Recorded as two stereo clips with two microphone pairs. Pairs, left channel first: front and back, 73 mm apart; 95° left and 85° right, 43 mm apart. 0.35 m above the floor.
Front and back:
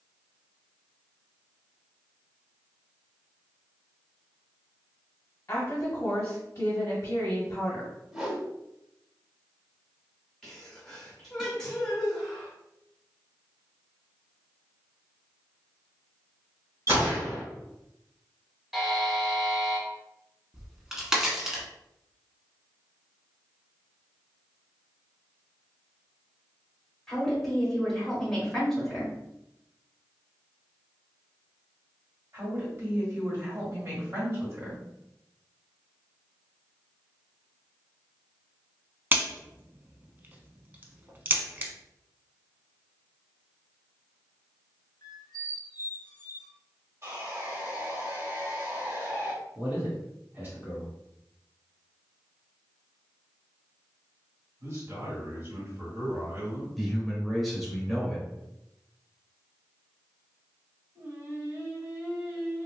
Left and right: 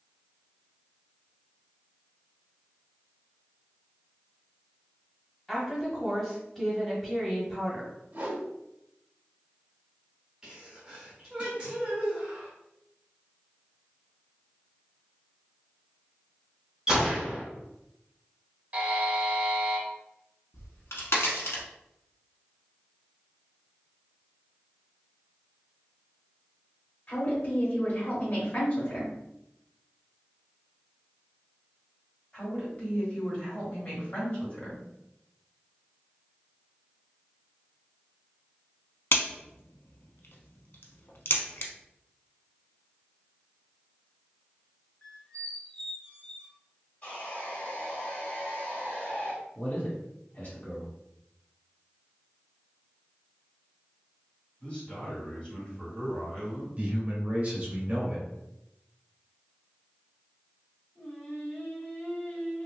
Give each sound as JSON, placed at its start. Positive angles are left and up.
{"t": 5.5, "sound": "a woman speaking", "azimuth_deg": 10, "distance_m": 0.9}
{"t": 8.1, "sound": "a whoosh", "azimuth_deg": -105, "distance_m": 0.9}
{"t": 10.4, "sound": "a sneeze", "azimuth_deg": -60, "distance_m": 1.0}
{"t": 16.9, "sound": "a gunshot", "azimuth_deg": -160, "distance_m": 1.9}
{"t": 18.7, "sound": "a buzzer", "azimuth_deg": -90, "distance_m": 0.9}
{"t": 20.5, "sound": "a crack", "azimuth_deg": 100, "distance_m": 0.9}
{"t": 27.1, "sound": "a woman speaking", "azimuth_deg": 85, "distance_m": 1.6}
{"t": 32.3, "sound": "a woman speaking", "azimuth_deg": 145, "distance_m": 1.8}
{"t": 39.1, "sound": "a crack", "azimuth_deg": 120, "distance_m": 0.5}
{"t": 45.0, "sound": "a squeak", "azimuth_deg": 30, "distance_m": 0.5}
{"t": 47.0, "sound": "sawing", "azimuth_deg": 135, "distance_m": 1.6}
{"t": 49.5, "sound": "a man speaking", "azimuth_deg": 125, "distance_m": 1.9}
{"t": 54.6, "sound": "a man speaking", "azimuth_deg": 155, "distance_m": 1.9}
{"t": 56.8, "sound": "a man speaking", "azimuth_deg": -85, "distance_m": 1.3}
{"t": 61.0, "sound": "singing", "azimuth_deg": 125, "distance_m": 0.9}